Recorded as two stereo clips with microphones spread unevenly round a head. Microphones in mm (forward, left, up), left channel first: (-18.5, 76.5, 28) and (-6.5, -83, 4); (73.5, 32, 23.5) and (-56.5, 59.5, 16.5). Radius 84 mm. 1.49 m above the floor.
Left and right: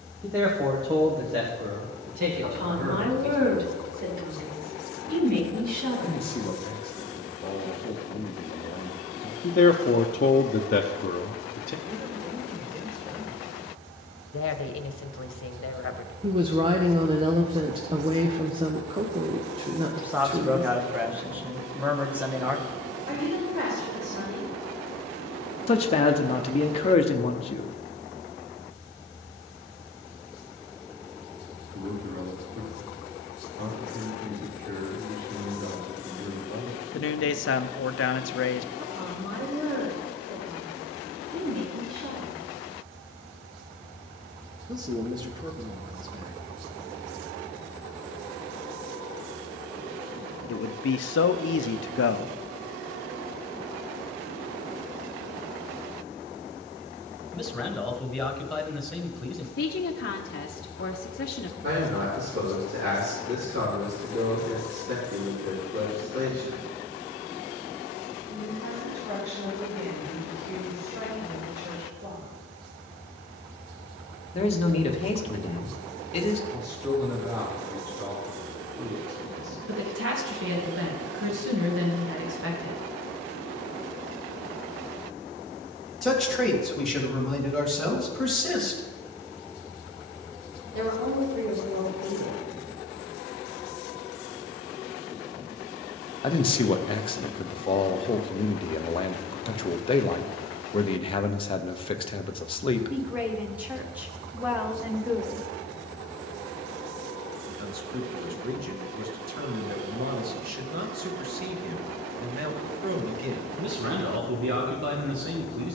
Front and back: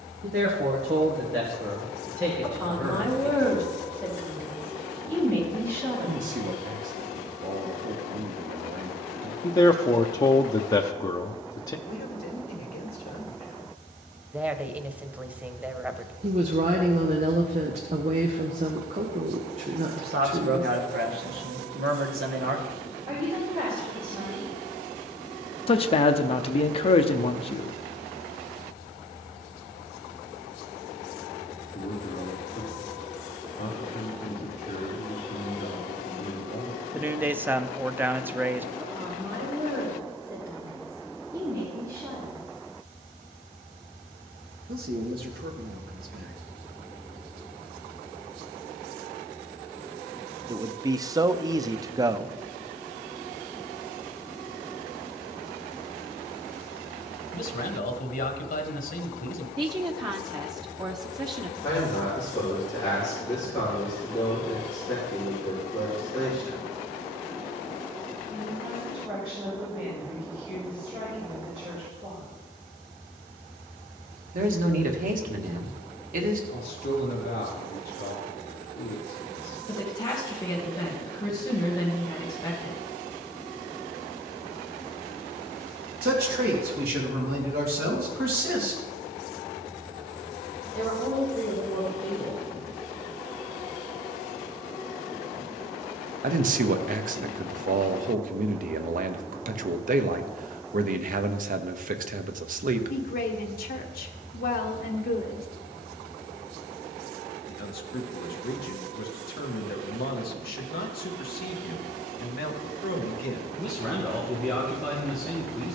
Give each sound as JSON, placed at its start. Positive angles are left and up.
{"t": 0.2, "sound": "a man speaking", "azimuth_deg": -165, "distance_m": 1.3}
{"t": 2.4, "sound": "a woman speaking", "azimuth_deg": -120, "distance_m": 4.0}
{"t": 6.0, "sound": "a man speaking", "azimuth_deg": 145, "distance_m": 1.0}
{"t": 9.4, "sound": "a man speaking", "azimuth_deg": 45, "distance_m": 0.6}
{"t": 11.8, "sound": "a man speaking", "azimuth_deg": -30, "distance_m": 3.5}
{"t": 14.3, "sound": "a woman speaking", "azimuth_deg": 90, "distance_m": 1.0}
{"t": 16.2, "sound": "a woman speaking", "azimuth_deg": -145, "distance_m": 0.7}
{"t": 20.0, "sound": "a man speaking", "azimuth_deg": -165, "distance_m": 1.4}
{"t": 23.1, "sound": "a woman speaking", "azimuth_deg": -135, "distance_m": 4.5}
{"t": 25.7, "sound": "a man speaking", "azimuth_deg": 35, "distance_m": 0.6}
{"t": 31.7, "sound": "a man speaking", "azimuth_deg": -55, "distance_m": 3.5}
{"t": 36.9, "sound": "a man speaking", "azimuth_deg": 95, "distance_m": 0.5}
{"t": 38.8, "sound": "a woman speaking", "azimuth_deg": -115, "distance_m": 3.0}
{"t": 44.7, "sound": "a man speaking", "azimuth_deg": -155, "distance_m": 1.3}
{"t": 50.5, "sound": "a man speaking", "azimuth_deg": 105, "distance_m": 0.5}
{"t": 57.3, "sound": "a man speaking", "azimuth_deg": 5, "distance_m": 1.4}
{"t": 59.6, "sound": "a woman speaking", "azimuth_deg": 110, "distance_m": 0.8}
{"t": 61.6, "sound": "a man speaking", "azimuth_deg": -95, "distance_m": 4.0}
{"t": 68.3, "sound": "a woman speaking", "azimuth_deg": -130, "distance_m": 5.0}
{"t": 74.3, "sound": "a man speaking", "azimuth_deg": 145, "distance_m": 1.5}
{"t": 76.5, "sound": "a man speaking", "azimuth_deg": -15, "distance_m": 3.0}
{"t": 79.7, "sound": "a woman speaking", "azimuth_deg": -80, "distance_m": 1.8}
{"t": 86.0, "sound": "a man speaking", "azimuth_deg": -175, "distance_m": 3.0}
{"t": 90.7, "sound": "a woman speaking", "azimuth_deg": -100, "distance_m": 2.5}
{"t": 96.2, "sound": "a man speaking", "azimuth_deg": 155, "distance_m": 0.8}
{"t": 102.9, "sound": "a woman speaking", "azimuth_deg": -5, "distance_m": 1.2}
{"t": 107.5, "sound": "a man speaking", "azimuth_deg": -50, "distance_m": 1.3}
{"t": 113.6, "sound": "a man speaking", "azimuth_deg": -100, "distance_m": 1.3}